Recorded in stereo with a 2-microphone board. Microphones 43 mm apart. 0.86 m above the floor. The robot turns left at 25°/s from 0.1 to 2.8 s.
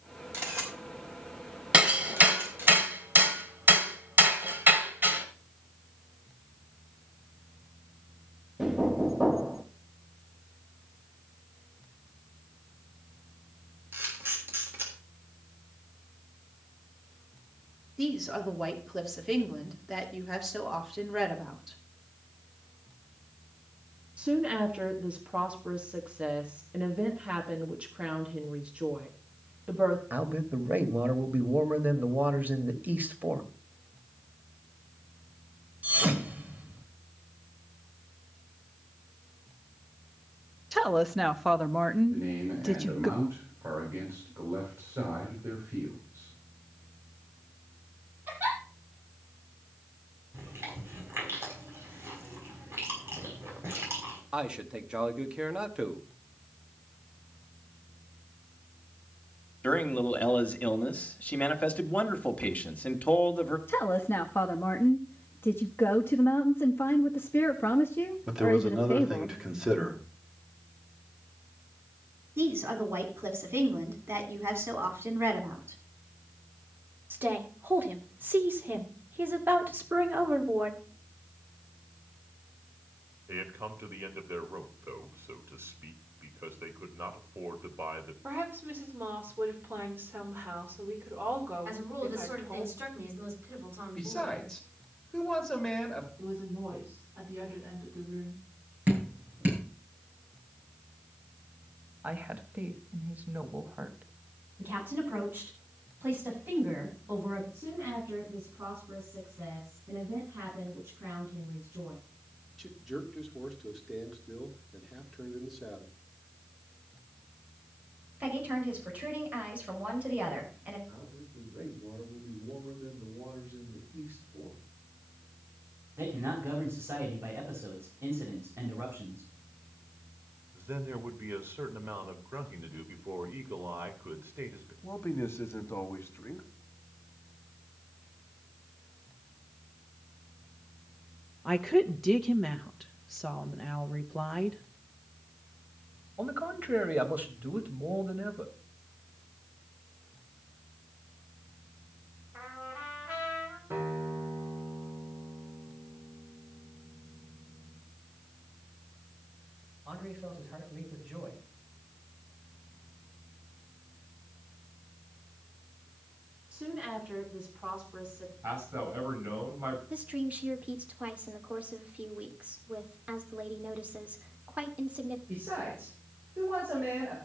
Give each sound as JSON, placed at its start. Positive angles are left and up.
{"t": 0.3, "sound": "a camera shutter", "side_deg": -65, "distance_m": 4.5}
{"t": 1.7, "sound": "hammering", "side_deg": -30, "distance_m": 1.4}
{"t": 8.6, "sound": "knocking", "side_deg": -10, "distance_m": 0.9}
{"t": 13.9, "sound": "a camera shutter", "side_deg": -60, "distance_m": 3.5}
{"t": 18.0, "sound": "a woman speaking", "side_deg": 0, "distance_m": 2.5}
{"t": 24.2, "sound": "a woman speaking", "side_deg": -25, "distance_m": 1.5}
{"t": 30.1, "sound": "a man speaking", "side_deg": -45, "distance_m": 1.3}
{"t": 35.8, "sound": "a thud", "side_deg": -40, "distance_m": 1.9}
{"t": 40.7, "sound": "a woman speaking", "side_deg": 0, "distance_m": 0.8}
{"t": 42.1, "sound": "a man speaking", "side_deg": -70, "distance_m": 4.5}
{"t": 48.3, "sound": "a giggle", "side_deg": -50, "distance_m": 7.5}
{"t": 50.3, "sound": "chewing", "side_deg": -65, "distance_m": 5.5}
{"t": 54.3, "sound": "a man speaking", "side_deg": -20, "distance_m": 1.3}
{"t": 59.6, "sound": "a man speaking", "side_deg": 35, "distance_m": 1.3}
{"t": 63.7, "sound": "a woman speaking", "side_deg": 60, "distance_m": 0.8}
{"t": 68.3, "sound": "a man speaking", "side_deg": -10, "distance_m": 2.0}
{"t": 72.4, "sound": "a woman speaking", "side_deg": -75, "distance_m": 3.0}
{"t": 77.1, "sound": "a woman speaking", "side_deg": -50, "distance_m": 2.0}
{"t": 83.3, "sound": "a man speaking", "side_deg": -75, "distance_m": 1.8}
{"t": 88.2, "sound": "a woman speaking", "side_deg": -50, "distance_m": 3.5}
{"t": 91.7, "sound": "a woman speaking", "side_deg": -60, "distance_m": 8.0}
{"t": 94.0, "sound": "a woman speaking", "side_deg": 15, "distance_m": 2.5}
{"t": 96.2, "sound": "a woman speaking", "side_deg": -65, "distance_m": 7.5}
{"t": 98.9, "sound": "dripping", "side_deg": -35, "distance_m": 8.0}
{"t": 102.0, "sound": "a woman speaking", "side_deg": -40, "distance_m": 1.4}
{"t": 104.6, "sound": "a woman speaking", "side_deg": -50, "distance_m": 7.5}
{"t": 107.5, "sound": "a woman speaking", "side_deg": -75, "distance_m": 7.5}
{"t": 112.6, "sound": "a man speaking", "side_deg": 0, "distance_m": 2.5}
{"t": 118.2, "sound": "a woman speaking", "side_deg": -35, "distance_m": 5.0}
{"t": 120.9, "sound": "a man speaking", "side_deg": -55, "distance_m": 10.0}
{"t": 126.0, "sound": "a man speaking", "side_deg": -70, "distance_m": 3.5}
{"t": 130.5, "sound": "a man speaking", "side_deg": -75, "distance_m": 1.8}
{"t": 134.8, "sound": "a man speaking", "side_deg": 75, "distance_m": 1.2}
{"t": 141.4, "sound": "a woman speaking", "side_deg": 0, "distance_m": 0.6}
{"t": 146.2, "sound": "a man speaking", "side_deg": -45, "distance_m": 1.5}
{"t": 152.3, "sound": "a trumpet", "side_deg": -30, "distance_m": 4.5}
{"t": 153.7, "sound": "a guitar", "side_deg": -55, "distance_m": 2.0}
{"t": 159.8, "sound": "a man speaking", "side_deg": -15, "distance_m": 5.0}
{"t": 166.5, "sound": "a woman speaking", "side_deg": -30, "distance_m": 6.0}
{"t": 168.4, "sound": "a man speaking", "side_deg": -70, "distance_m": 7.5}
{"t": 169.9, "sound": "a woman speaking", "side_deg": -35, "distance_m": 1.9}
{"t": 175.3, "sound": "a woman speaking", "side_deg": -45, "distance_m": 5.0}